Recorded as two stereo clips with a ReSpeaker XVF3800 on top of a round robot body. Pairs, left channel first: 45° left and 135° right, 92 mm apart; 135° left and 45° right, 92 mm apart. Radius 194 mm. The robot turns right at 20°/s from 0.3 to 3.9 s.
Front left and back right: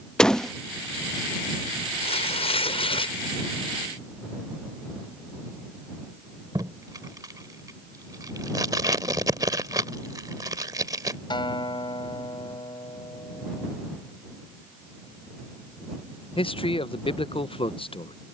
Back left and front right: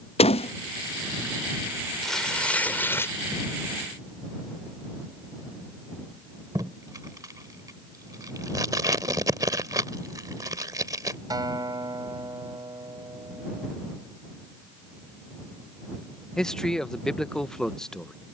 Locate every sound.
0.2 s a door slam: 130° left; by 0.5 s 135° left
2.0 s tearing paper: 50° left; by 3.2 s 70° left
6.5 s tape being pulled: 90° right
11.3 s a guitar: 5° left
16.4 s a man speaking: 50° left